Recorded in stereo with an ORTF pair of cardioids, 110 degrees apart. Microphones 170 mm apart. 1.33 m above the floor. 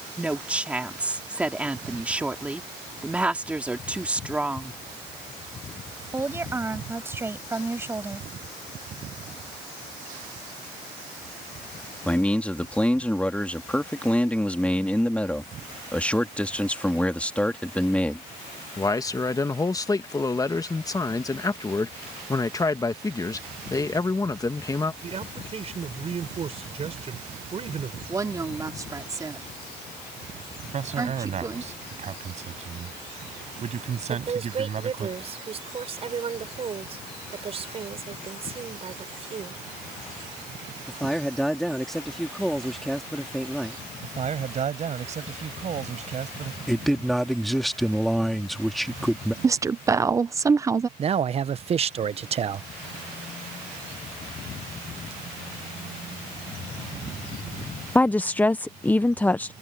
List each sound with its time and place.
0.2 s a woman speaking: 5° right
6.1 s a woman speaking: 15° right
12.1 s a man speaking: 5° left
18.8 s a man speaking: 20° left
25.0 s a man speaking: 35° right
28.1 s a woman speaking: 20° right
30.6 s a man speaking: 40° right
34.1 s a woman speaking: 35° right
40.9 s a man speaking: straight ahead
44.0 s a man speaking: 40° right
46.7 s a man speaking: straight ahead
49.4 s a woman speaking: 20° right
51.0 s a man speaking: 35° right
58.0 s a woman speaking: 10° left